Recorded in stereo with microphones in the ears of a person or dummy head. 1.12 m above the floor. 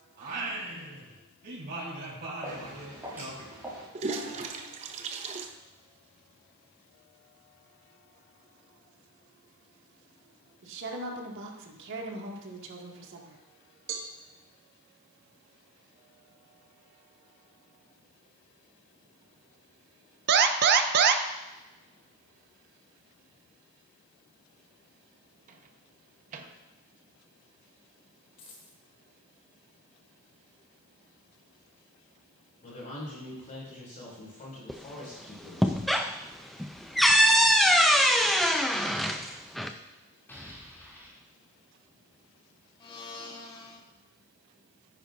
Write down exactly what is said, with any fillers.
In mani verbali. No. We shut him up in a box and carried him home to the children for supper. Mother Anjanu planted herself in front of the forest keeper.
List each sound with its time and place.
0.2 s singing: 60° right (ahead or behind), 4 m
2.4 s footsteps: 15° right (ahead or behind), 6.5 m; by 3.9 s 5° right (ahead or behind), 6 m
4.0 s a toilet flushing: 35° right (ahead or behind), 1.2 m
10.6 s a woman speaking: 70° right (ahead or behind), 2 m
13.9 s a cowbell: 60° right (ahead or behind), 1.1 m
20.3 s an alarm: 60° right (ahead or behind), 0.9 m
25.5 s a microwave: 45° right (ahead or behind), 1.1 m
28.4 s a dropped coin: 30° left (ahead or behind), 0.9 m
32.6 s a woman speaking: 35° left (ahead or behind), 5.5 m
34.7 s a squeak: centre (ahead or behind), 0.5 m
40.3 s an explosion: 10° left (ahead or behind), 3 m
42.8 s a blender: 25° left (ahead or behind), 1.3 m